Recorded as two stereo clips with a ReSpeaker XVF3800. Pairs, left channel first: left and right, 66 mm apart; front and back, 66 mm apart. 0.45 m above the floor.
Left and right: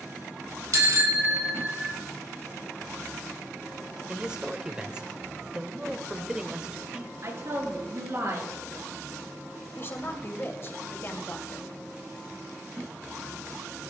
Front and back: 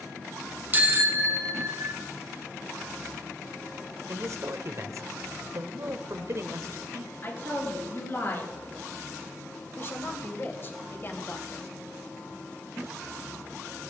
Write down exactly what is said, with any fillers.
The historic events, the rule forbidding us to speak. I tell you, you lie. We shall not be rich, began the doctor.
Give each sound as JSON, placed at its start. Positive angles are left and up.
{"t": 0.7, "sound": "a bicycle bell", "azimuth_deg": -120, "distance_m": 3.5}
{"t": 4.1, "sound": "a man speaking", "azimuth_deg": -165, "distance_m": 1.3}
{"t": 7.2, "sound": "a woman speaking", "azimuth_deg": -50, "distance_m": 7.0}
{"t": 9.8, "sound": "a woman speaking", "azimuth_deg": 45, "distance_m": 2.5}